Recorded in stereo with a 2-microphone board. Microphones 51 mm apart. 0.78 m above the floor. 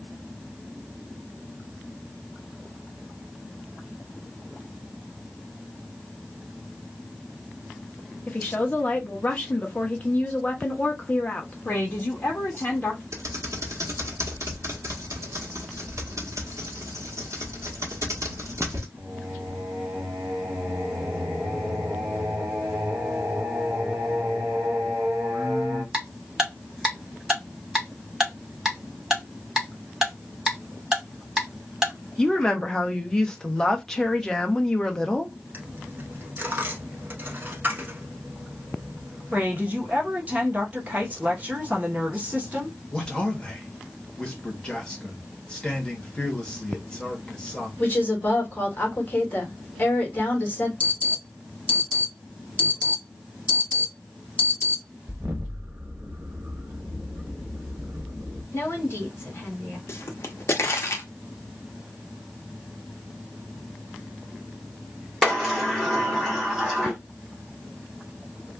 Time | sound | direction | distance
8.3 | a woman speaking | 30° left (ahead or behind) | 0.8 m
11.7 | a woman speaking | 40° left (ahead or behind) | 1.0 m
13.1 | typing on a keyboard | 80° right | 0.9 m
19.0 | singing | 55° right (ahead or behind) | 1.6 m
25.9 | ticking | 10° right (ahead or behind) | 1.1 m
32.2 | a woman speaking | 15° left (ahead or behind) | 0.6 m
35.5 | a dropped coin | 40° right (ahead or behind) | 0.8 m
39.3 | a woman speaking | 30° right (ahead or behind) | 1.0 m
42.9 | a man speaking | 15° left (ahead or behind) | 1.1 m
47.8 | a woman speaking | 35° left (ahead or behind) | 1.3 m
50.8 | an alarm | 30° left (ahead or behind) | 1.4 m
55.1 | an explosion | 60° right (ahead or behind) | 0.9 m
58.5 | a woman speaking | 50° left (ahead or behind) | 1.4 m
59.9 | a pop | 60° left (ahead or behind) | 0.6 m
65.2 | a sliding door | centre (ahead or behind) | 1.3 m